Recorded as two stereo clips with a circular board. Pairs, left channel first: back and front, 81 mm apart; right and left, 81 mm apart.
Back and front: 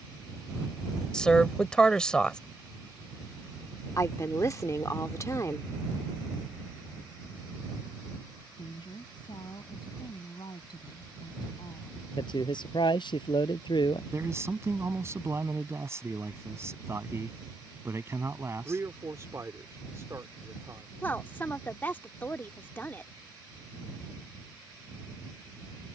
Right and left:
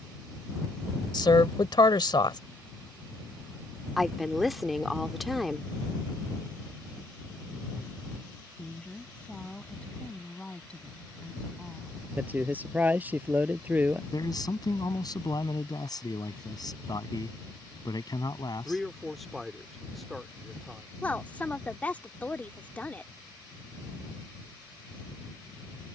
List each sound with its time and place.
1.1 s a woman speaking: 100° right
4.0 s a woman speaking: straight behind
8.6 s a woman speaking: 165° right
12.2 s a man speaking: 160° left
14.1 s a man speaking: 55° right
18.6 s a man speaking: straight ahead
21.0 s a woman speaking: 140° right